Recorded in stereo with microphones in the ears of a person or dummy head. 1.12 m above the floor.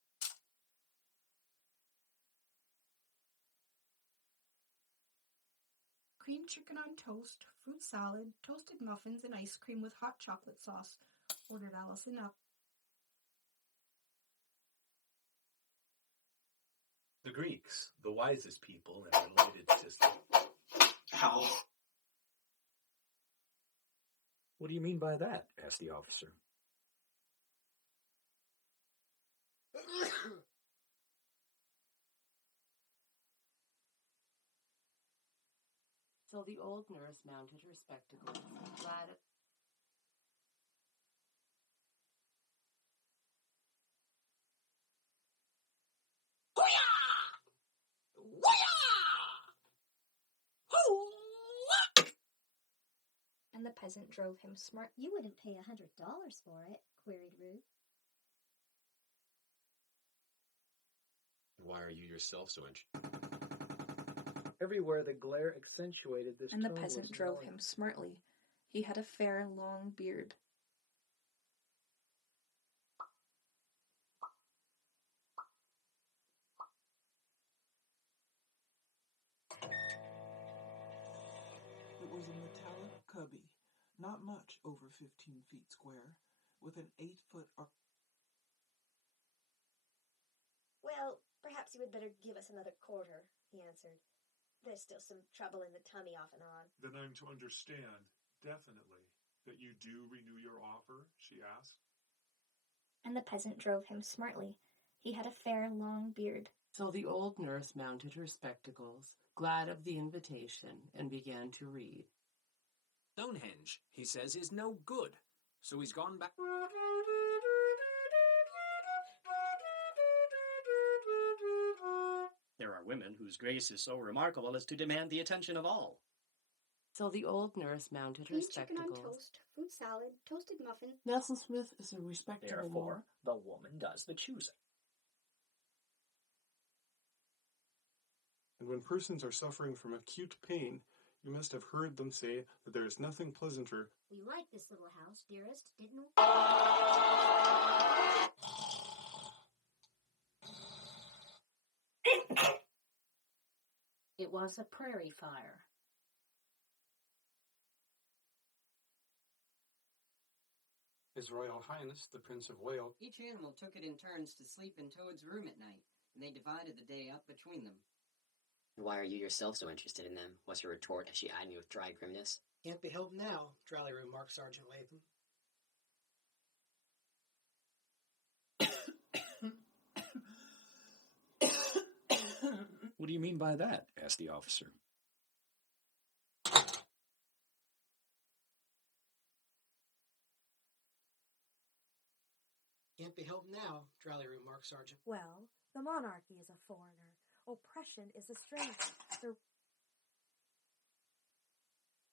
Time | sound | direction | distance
0.2 | a camera shutter | 85° left | 0.9 m
6.2 | a woman speaking | 70° right (ahead or behind) | 0.8 m
11.3 | keys jangling | 30° left (ahead or behind) | 0.8 m
17.2 | a man speaking | 60° right (ahead or behind) | 0.7 m
19.1 | a whoosh | 45° left (ahead or behind) | 0.7 m
24.6 | a man speaking | 10° right (ahead or behind) | 0.6 m
29.7 | a sneeze | 45° left (ahead or behind) | 0.6 m
36.3 | a woman speaking | 35° left (ahead or behind) | 1.2 m
38.1 | a drawer | 75° left (ahead or behind) | 0.7 m
46.6 | a shout | 25° left (ahead or behind) | 1.2 m
52.0 | hammering | centre (ahead or behind) | 0.6 m
53.5 | a woman speaking | 45° left (ahead or behind) | 0.8 m
55.0 | a woman speaking | 60° left (ahead or behind) | 1.0 m
61.6 | a man speaking | 55° right (ahead or behind) | 0.9 m
62.9 | a gunshot | 45° right (ahead or behind) | 1.0 m
64.6 | a man speaking | 5° right (ahead or behind) | 0.6 m
66.5 | a woman speaking | 50° left (ahead or behind) | 0.7 m
73.0 | a pop | 25° right (ahead or behind) | 0.7 m
79.5 | a microwave | 25° left (ahead or behind) | 1.3 m
82.0 | a woman speaking | 30° left (ahead or behind) | 1.5 m
90.8 | a woman speaking | 35° left (ahead or behind) | 1.3 m
96.8 | a man speaking | 40° right (ahead or behind) | 1.2 m
103.0 | a woman speaking | 40° right (ahead or behind) | 1.2 m
106.7 | a woman speaking | 35° right (ahead or behind) | 1.4 m
113.2 | a man speaking | 75° left (ahead or behind) | 0.6 m
116.4 | a flute | 45° left (ahead or behind) | 1.0 m
122.6 | a man speaking | 45° right (ahead or behind) | 0.6 m
127.0 | a woman speaking | 45° left (ahead or behind) | 0.5 m
128.2 | a woman speaking | 40° right (ahead or behind) | 0.7 m
131.1 | a woman speaking | 5° left (ahead or behind) | 0.9 m
132.4 | a man speaking | 30° right (ahead or behind) | 1.4 m
138.6 | a man speaking | 55° left (ahead or behind) | 0.9 m
144.1 | a woman speaking | 60° right (ahead or behind) | 0.8 m
146.2 | singing | 60° left (ahead or behind) | 0.8 m
148.4 | snoring | 35° left (ahead or behind) | 1.1 m
152.0 | a sneeze | 40° right (ahead or behind) | 0.7 m
154.2 | a woman speaking | 25° right (ahead or behind) | 1.3 m
161.2 | a man speaking | 30° left (ahead or behind) | 1.3 m
163.0 | a man speaking | 50° right (ahead or behind) | 1.1 m
168.8 | a man speaking | 40° left (ahead or behind) | 0.9 m
172.6 | a man speaking | 30° right (ahead or behind) | 1.0 m
178.6 | a cough | 15° right (ahead or behind) | 0.9 m
183.0 | a man speaking | 40° right (ahead or behind) | 0.5 m
186.4 | a door slam | 30° right (ahead or behind) | 1.1 m
193.0 | a man speaking | 50° right (ahead or behind) | 0.9 m
195.1 | a woman speaking | 10° left (ahead or behind) | 0.6 m
198.3 | tearing paper | 20° right (ahead or behind) | 0.9 m